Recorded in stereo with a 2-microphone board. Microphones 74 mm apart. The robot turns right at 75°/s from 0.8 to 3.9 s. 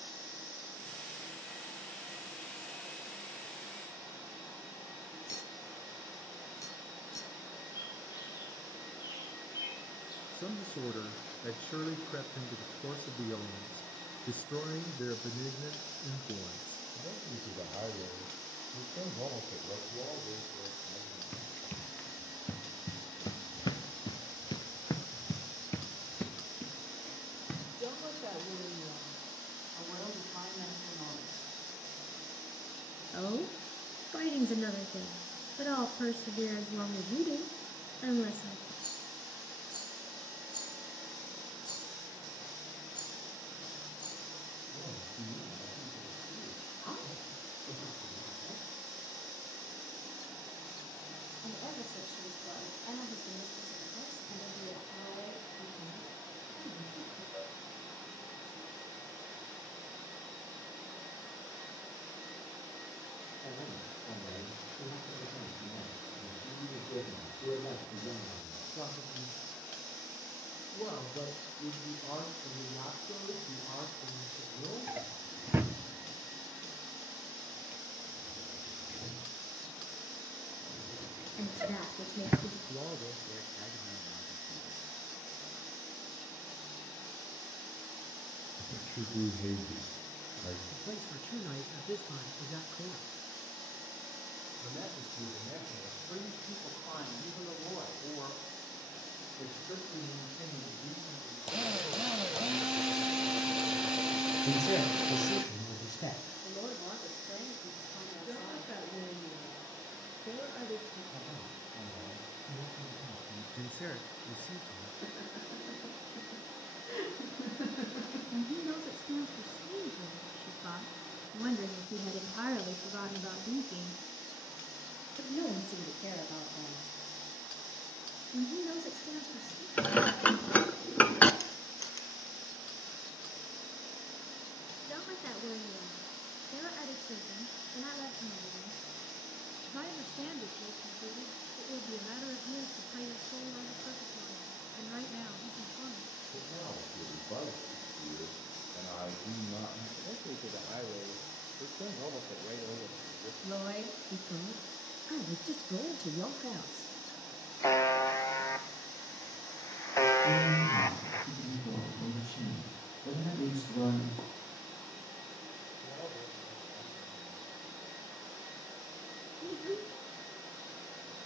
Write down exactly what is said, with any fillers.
Some disorder had surely crept into the course of the elements, destroying their benignant influence. Welcome to the highway. Return home to West Walden for a time. Don't let that worry you. A world of high mental knowledge. Oh? Fighting's another thing, but I'll persevere as long as you do, unless I quit. And ever such short while, I will be the mistress of the house, and there'll be a highway between us. Well, but is the art of the naturalist the art of the will? And it's that which makes this flawless where Agamemnon defeated. But you grew hazy. The place for two nights at this time is at court. The majesty of the national brings people crying, even the Lord, or they strictly maintain the reasonable contempt, position with respect. The Lord wants us praying from the time outside. Don't let that worry you. There are other people. I know. Who want me to help you? Genseric received him. And he knows it stands for Caesar, she thought, wondering if he had entirely forgotten about Dinky. But no one seemed to care about that. And he knows it stands for Caesar. Don't let that worry you. There are other children, and I love some other ones. As I understand it, Jake concluded, it will be a matter of years to pray his soul out of purgatory, and right now he's in torment. But now it will be five or six years, and I do not. Eventually to the highway, return home with it right over to Lloyd, he thought, I was just going to your house. Doesn't at least run.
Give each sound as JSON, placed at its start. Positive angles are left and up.
{"t": 5.3, "sound": "a clink", "side_deg": 50, "distance_m": 2.0}
{"t": 7.7, "sound": "a bird", "side_deg": 60, "distance_m": 5.5}
{"t": 10.3, "sound": "a man speaking", "side_deg": 20, "distance_m": 1.2}
{"t": 16.9, "sound": "a man speaking", "side_deg": -45, "distance_m": 2.0}
{"t": 19.9, "sound": "a man speaking", "side_deg": 40, "distance_m": 4.0}
{"t": 21.3, "sound": "running footsteps", "side_deg": 20, "distance_m": 1.7}
{"t": 27.8, "sound": "a woman speaking", "side_deg": -30, "distance_m": 3.0}
{"t": 29.8, "sound": "a woman speaking", "side_deg": -10, "distance_m": 5.5}
{"t": 33.1, "sound": "a woman speaking", "side_deg": 25, "distance_m": 1.5}
{"t": 38.8, "sound": "a rattle", "side_deg": 70, "distance_m": 5.5}
{"t": 44.7, "sound": "a man speaking", "side_deg": 70, "distance_m": 5.0}
{"t": 46.8, "sound": "a woman speaking", "side_deg": 45, "distance_m": 8.0}
{"t": 51.4, "sound": "a woman speaking", "side_deg": 65, "distance_m": 3.5}
{"t": 54.9, "sound": "a woman speaking", "side_deg": 35, "distance_m": 5.0}
{"t": 57.3, "sound": "a cowbell", "side_deg": 40, "distance_m": 5.5}
{"t": 63.4, "sound": "a man speaking", "side_deg": 65, "distance_m": 9.5}
{"t": 68.8, "sound": "a man speaking", "side_deg": 60, "distance_m": 3.5}
{"t": 74.9, "sound": "a drawer", "side_deg": -35, "distance_m": 0.7}
{"t": 81.4, "sound": "a woman speaking", "side_deg": 35, "distance_m": 2.0}
{"t": 82.7, "sound": "a man speaking", "side_deg": -25, "distance_m": 1.1}
{"t": 88.6, "sound": "a man speaking", "side_deg": 25, "distance_m": 2.5}
{"t": 90.7, "sound": "a man speaking", "side_deg": 20, "distance_m": 1.4}
{"t": 94.6, "sound": "a man speaking", "side_deg": 5, "distance_m": 6.5}
{"t": 96.1, "sound": "a woman speaking", "side_deg": 40, "distance_m": 5.0}
{"t": 99.4, "sound": "a man speaking", "side_deg": 80, "distance_m": 7.0}
{"t": 101.5, "sound": "a drill", "side_deg": -10, "distance_m": 2.0}
{"t": 104.4, "sound": "a man speaking", "side_deg": 60, "distance_m": 3.0}
{"t": 106.4, "sound": "a woman speaking", "side_deg": 60, "distance_m": 3.5}
{"t": 108.2, "sound": "a woman speaking", "side_deg": 15, "distance_m": 2.5}
{"t": 111.1, "sound": "a man speaking", "side_deg": 5, "distance_m": 7.5}
{"t": 113.5, "sound": "a man speaking", "side_deg": 20, "distance_m": 1.2}
{"t": 115.0, "sound": "laughter", "side_deg": 45, "distance_m": 6.5}
{"t": 118.3, "sound": "a woman speaking", "side_deg": -15, "distance_m": 1.1}
{"t": 125.2, "sound": "a woman speaking", "side_deg": 35, "distance_m": 2.5}
{"t": 128.3, "sound": "a woman speaking", "side_deg": -5, "distance_m": 2.5}
{"t": 129.8, "sound": "dishes clattering", "side_deg": 20, "distance_m": 0.8}
{"t": 131.4, "sound": "crushing", "side_deg": 50, "distance_m": 3.5}
{"t": 134.9, "sound": "a woman speaking", "side_deg": 20, "distance_m": 1.1}
{"t": 139.7, "sound": "a woman speaking", "side_deg": -20, "distance_m": 1.1}
{"t": 146.3, "sound": "a man speaking", "side_deg": 55, "distance_m": 4.0}
{"t": 150.0, "sound": "a man speaking", "side_deg": -55, "distance_m": 1.8}
{"t": 153.4, "sound": "a woman speaking", "side_deg": -10, "distance_m": 1.2}
{"t": 157.6, "sound": "a buzzer", "side_deg": 45, "distance_m": 0.7}
{"t": 160.2, "sound": "a man speaking", "side_deg": 60, "distance_m": 7.0}
{"t": 164.2, "sound": "a pop", "side_deg": 60, "distance_m": 7.5}
{"t": 165.8, "sound": "a man speaking", "side_deg": 65, "distance_m": 5.0}
{"t": 169.4, "sound": "a child speaking", "side_deg": -5, "distance_m": 0.7}